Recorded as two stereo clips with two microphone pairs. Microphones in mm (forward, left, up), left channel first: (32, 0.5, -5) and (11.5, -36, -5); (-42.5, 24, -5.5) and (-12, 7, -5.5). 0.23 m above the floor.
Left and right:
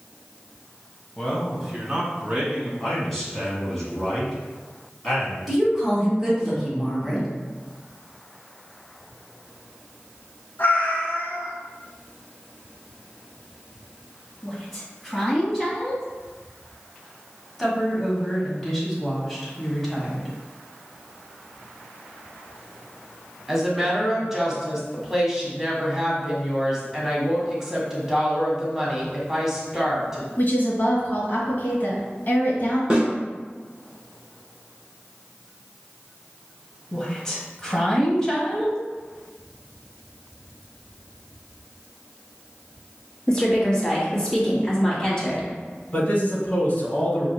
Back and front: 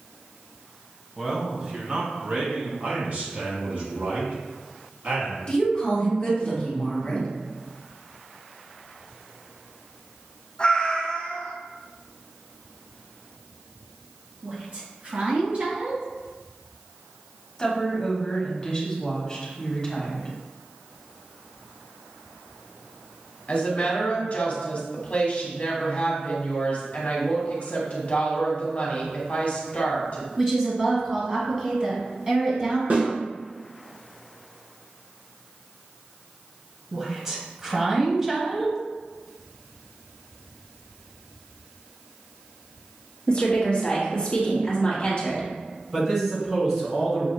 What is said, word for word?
Well, if you're not ready... I understand what is right. And... Do you call him good-looking, Margaret? What? Crying, child? Supper over and dishes washed, we retired. As a matter of justice, the place should never have been yours, and I won't accept a dollar of the money if I starve to... Which is above called applicate the air it down. What? Crying, child? Mister Bickersdyke was speaking as Mike entered. But this is opposed to all the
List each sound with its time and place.
1.2 s a man speaking: 35° left, 1.1 m; by 2.7 s 60° right, 2.5 m
2.8 s a man speaking: 25° right, 1.9 m
5.5 s a woman speaking: 155° left, 1.7 m
10.6 s a cat meowing: 90° left, 0.9 m
14.4 s a woman speaking: 25° right, 1.8 m
17.6 s a woman speaking: 140° left, 1.2 m
23.5 s a woman speaking: 165° left, 1.3 m
30.4 s a woman speaking: 40° left, 1.7 m
32.9 s a snare drum: 50° right, 1.8 m
36.9 s a woman speaking: 15° left, 0.9 m
43.3 s a woman speaking: 125° left, 1.3 m
45.9 s a man speaking: 30° left, 1.8 m